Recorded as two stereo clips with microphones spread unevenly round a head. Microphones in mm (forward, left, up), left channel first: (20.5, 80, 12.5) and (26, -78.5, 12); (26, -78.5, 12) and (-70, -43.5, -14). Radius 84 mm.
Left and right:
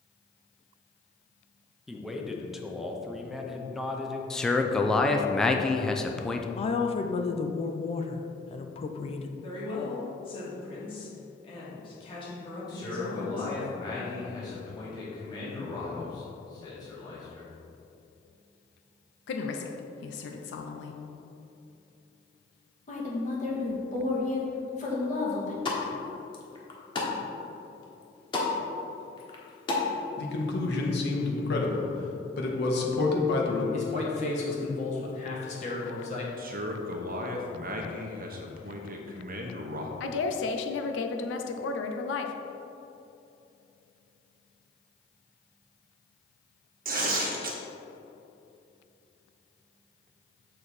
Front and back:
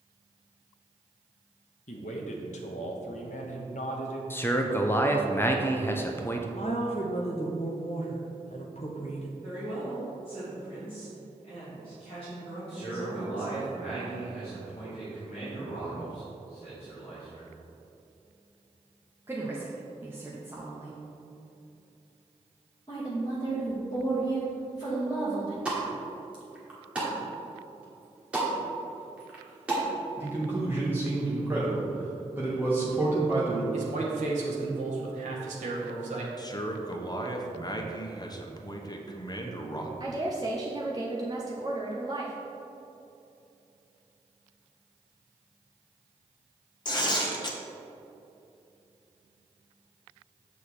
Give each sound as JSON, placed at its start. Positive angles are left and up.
{"t": 1.9, "sound": "a man speaking", "azimuth_deg": 0, "distance_m": 0.9}
{"t": 4.3, "sound": "a man speaking", "azimuth_deg": 5, "distance_m": 0.5}
{"t": 6.6, "sound": "a woman speaking", "azimuth_deg": 35, "distance_m": 0.6}
{"t": 9.4, "sound": "a woman speaking", "azimuth_deg": 35, "distance_m": 2.5}
{"t": 12.7, "sound": "a man speaking", "azimuth_deg": 25, "distance_m": 2.0}
{"t": 19.3, "sound": "a woman speaking", "azimuth_deg": 80, "distance_m": 0.7}
{"t": 22.9, "sound": "a woman speaking", "azimuth_deg": 45, "distance_m": 2.5}
{"t": 25.6, "sound": "a pop", "azimuth_deg": 65, "distance_m": 1.4}
{"t": 30.2, "sound": "a man speaking", "azimuth_deg": 75, "distance_m": 1.5}
{"t": 33.7, "sound": "a man speaking", "azimuth_deg": 145, "distance_m": 1.7}
{"t": 36.4, "sound": "a man speaking", "azimuth_deg": -60, "distance_m": 0.9}
{"t": 40.0, "sound": "a woman speaking", "azimuth_deg": 90, "distance_m": 0.7}
{"t": 46.9, "sound": "tearing paper", "azimuth_deg": -60, "distance_m": 1.3}